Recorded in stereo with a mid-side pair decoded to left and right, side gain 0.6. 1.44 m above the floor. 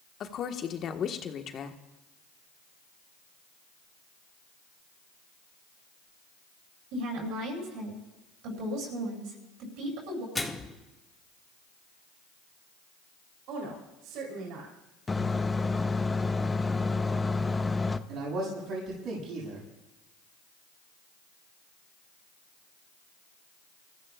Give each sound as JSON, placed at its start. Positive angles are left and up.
{"t": 0.2, "sound": "a woman speaking", "azimuth_deg": 45, "distance_m": 1.6}
{"t": 6.9, "sound": "a woman speaking", "azimuth_deg": -70, "distance_m": 8.5}
{"t": 10.3, "sound": "a microwave", "azimuth_deg": 10, "distance_m": 2.0}
{"t": 13.5, "sound": "a woman speaking", "azimuth_deg": -70, "distance_m": 3.5}
{"t": 15.1, "sound": "a microwave", "azimuth_deg": 15, "distance_m": 0.8}
{"t": 18.1, "sound": "a man speaking", "azimuth_deg": -55, "distance_m": 7.0}